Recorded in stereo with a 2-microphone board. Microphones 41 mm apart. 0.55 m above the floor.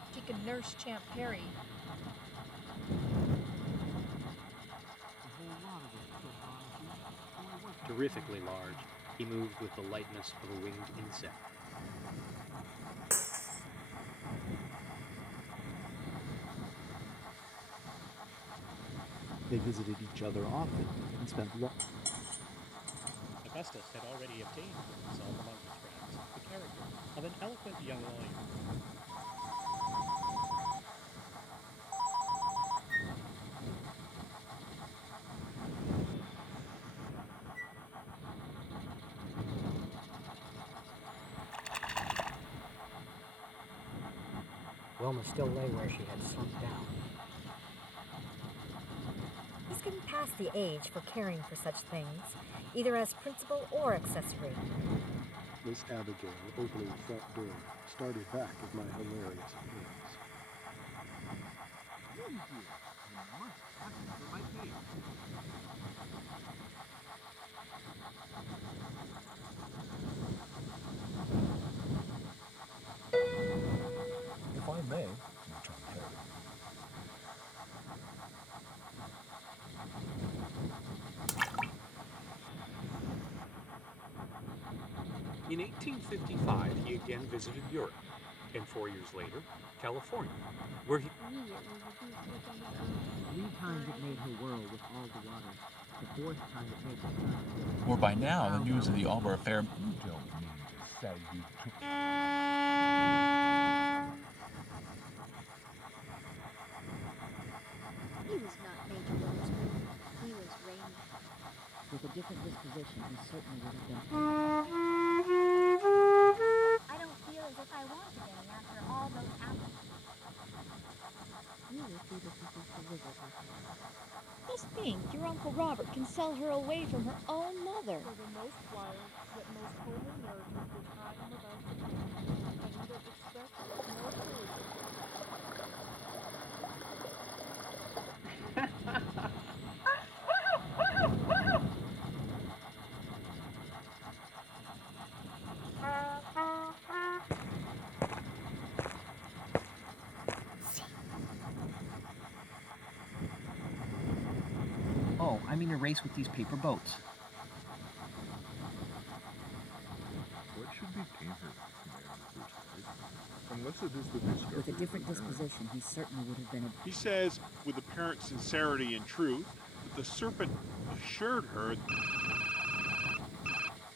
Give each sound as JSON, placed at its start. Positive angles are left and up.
{"t": 0.1, "sound": "a woman speaking", "side_deg": -20}
{"t": 5.2, "sound": "a man speaking", "side_deg": -55}
{"t": 7.8, "sound": "a man speaking", "side_deg": -30}
{"t": 13.1, "sound": "breaking glass", "side_deg": -85}
{"t": 19.5, "sound": "a man speaking", "side_deg": -5}
{"t": 21.8, "sound": "cutlery clinking", "side_deg": -85}
{"t": 23.4, "sound": "a man speaking", "side_deg": 0}
{"t": 29.1, "sound": "a phone ringing", "side_deg": -80}
{"t": 32.9, "sound": "a flute", "side_deg": -5}
{"t": 37.5, "sound": "a flute", "side_deg": 0}
{"t": 41.4, "sound": "a splash", "side_deg": 25}
{"t": 45.0, "sound": "a man speaking", "side_deg": -55}
{"t": 49.7, "sound": "a woman speaking", "side_deg": -50}
{"t": 55.6, "sound": "a man speaking", "side_deg": -35}
{"t": 62.1, "sound": "a man speaking", "side_deg": 0}
{"t": 73.1, "sound": "a piano", "side_deg": 10}
{"t": 74.5, "sound": "a man speaking", "side_deg": -70}
{"t": 81.3, "sound": "a splash", "side_deg": -5}
{"t": 85.5, "sound": "a man speaking", "side_deg": 20}
{"t": 91.2, "sound": "a woman speaking", "side_deg": -35}
{"t": 93.3, "sound": "a man speaking", "side_deg": -35}
{"t": 97.9, "sound": "a man speaking", "side_deg": 0}
{"t": 99.8, "sound": "a man speaking", "side_deg": 45}
{"t": 101.8, "sound": "a violin", "side_deg": 5}
{"t": 108.3, "sound": "a woman speaking", "side_deg": -15}
{"t": 111.9, "sound": "a man speaking", "side_deg": 25}
{"t": 114.1, "sound": "a flute", "side_deg": 15}
{"t": 116.9, "sound": "a woman speaking", "side_deg": 35}
{"t": 121.7, "sound": "a woman speaking", "side_deg": 40}
{"t": 124.5, "sound": "a woman speaking", "side_deg": 0}
{"t": 128.0, "sound": "a woman speaking", "side_deg": -70}
{"t": 133.6, "sound": "dripping", "side_deg": 40}
{"t": 138.2, "sound": "laughter", "side_deg": -35}
{"t": 139.9, "sound": "a scream", "side_deg": 75}
{"t": 145.8, "sound": "a trumpet", "side_deg": 50}
{"t": 147.3, "sound": "footsteps", "side_deg": 75}
{"t": 150.6, "sound": "whispering", "side_deg": -25}
{"t": 155.2, "sound": "a man speaking", "side_deg": 35}
{"t": 160.5, "sound": "a man speaking", "side_deg": 60}
{"t": 164.6, "sound": "a man speaking", "side_deg": 70}
{"t": 166.8, "sound": "a man speaking", "side_deg": 20}
{"t": 171.9, "sound": "typing on a keyboard", "side_deg": -30}